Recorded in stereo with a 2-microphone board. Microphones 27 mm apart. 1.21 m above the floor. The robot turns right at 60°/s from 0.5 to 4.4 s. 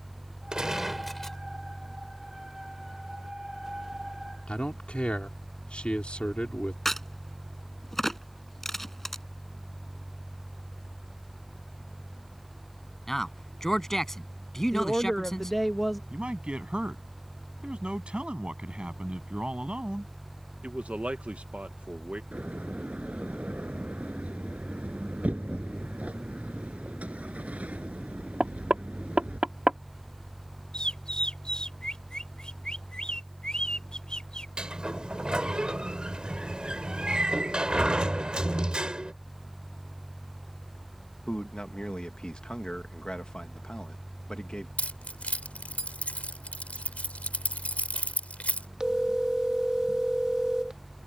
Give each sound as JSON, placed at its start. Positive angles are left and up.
{"t": 0.5, "sound": "a gunshot", "azimuth_deg": -35}
{"t": 4.5, "sound": "a man speaking", "side_deg": 50}
{"t": 6.8, "sound": "a crack", "side_deg": 10}
{"t": 13.1, "sound": "a man speaking", "side_deg": 15}
{"t": 14.7, "sound": "a woman speaking", "side_deg": 0}
{"t": 16.1, "sound": "a man speaking", "side_deg": -50}
{"t": 20.6, "sound": "a man speaking", "side_deg": -70}
{"t": 22.3, "sound": "a door slam", "side_deg": -80}
{"t": 28.4, "sound": "knocking", "side_deg": -45}
{"t": 30.7, "sound": "a bird", "side_deg": 40}
{"t": 34.6, "sound": "a sliding door", "side_deg": -40}
{"t": 41.3, "sound": "a man speaking", "side_deg": 40}
{"t": 44.8, "sound": "keys jangling", "side_deg": 80}
{"t": 48.8, "sound": "a phone ringing", "side_deg": -25}